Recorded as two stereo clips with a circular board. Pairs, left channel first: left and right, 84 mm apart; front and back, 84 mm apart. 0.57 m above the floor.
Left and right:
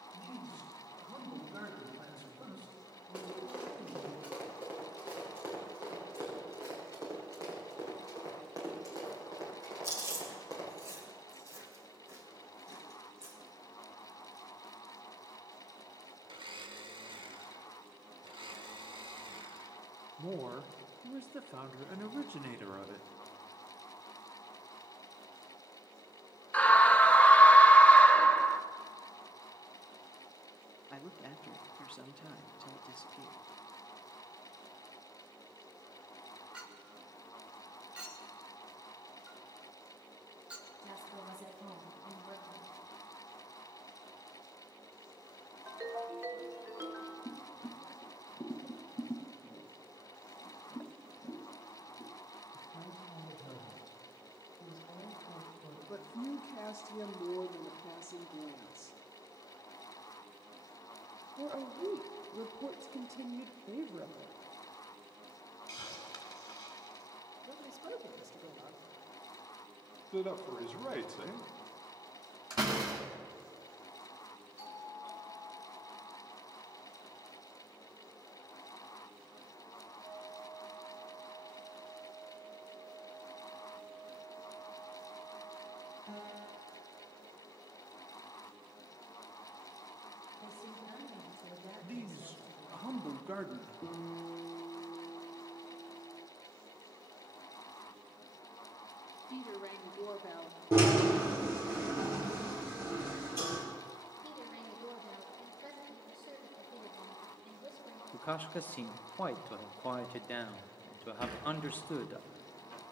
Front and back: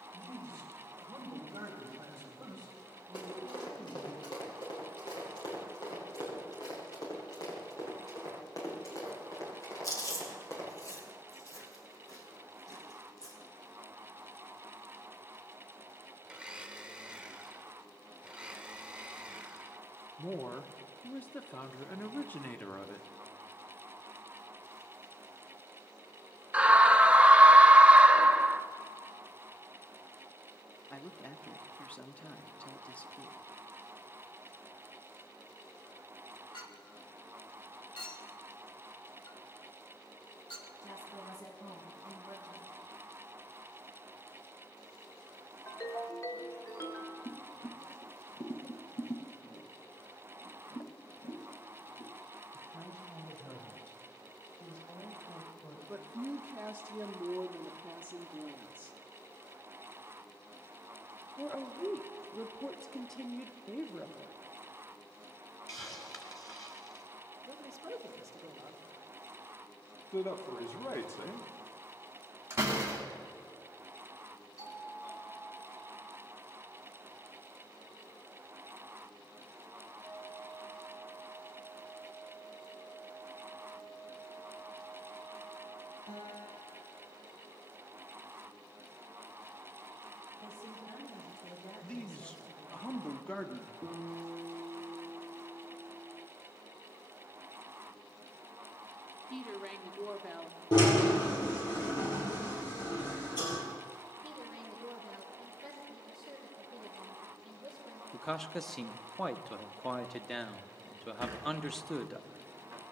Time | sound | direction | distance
0.1 | a man speaking | 125° right | 6 m
3.1 | running footsteps | 15° right | 6.5 m
9.8 | chewing | 40° right | 3 m
16.2 | a blender | 100° right | 0.7 m
20.2 | a woman speaking | 50° right | 0.7 m
26.5 | a scream | 135° left | 0.7 m
30.9 | a man speaking | 40° left | 0.6 m
36.5 | a clink | 15° right | 1.5 m
40.8 | a woman speaking | 40° right | 5 m
45.7 | a ringtone | 40° right | 1.0 m
47.2 | boiling | 20° left | 1.1 m
52.5 | a woman speaking | 45° left | 3 m
55.9 | a woman speaking | 125° left | 0.7 m
61.4 | a woman speaking | 75° right | 0.7 m
65.7 | a hiss | 45° left | 2 m
67.5 | a man speaking | 130° right | 1.1 m
70.1 | a man speaking | 20° right | 1.0 m
72.5 | a door slam | 125° right | 3 m
74.6 | a doorbell | 40° right | 3.5 m
80.0 | a flute | 50° right | 7 m
86.1 | a guitar | 35° right | 3.5 m
90.4 | a woman speaking | 35° right | 4 m
91.8 | a man speaking | 55° right | 1.0 m
93.8 | a guitar | 140° left | 1.0 m
99.3 | a woman speaking | 85° left | 0.9 m
100.7 | a drill | 30° right | 6 m
104.2 | a woman speaking | 100° right | 7 m
108.1 | a man speaking | 75° left | 0.6 m
111.2 | a sliding door | 120° right | 1.9 m